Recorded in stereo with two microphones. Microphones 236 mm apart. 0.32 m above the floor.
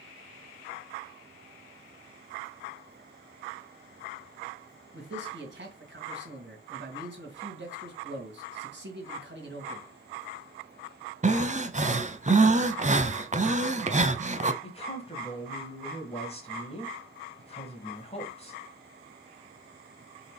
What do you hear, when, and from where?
4.9 s a man speaking: 50° right (ahead or behind), 2.5 m
11.2 s breathing: 30° right (ahead or behind), 0.7 m
14.6 s a man speaking: 25° left (ahead or behind), 2 m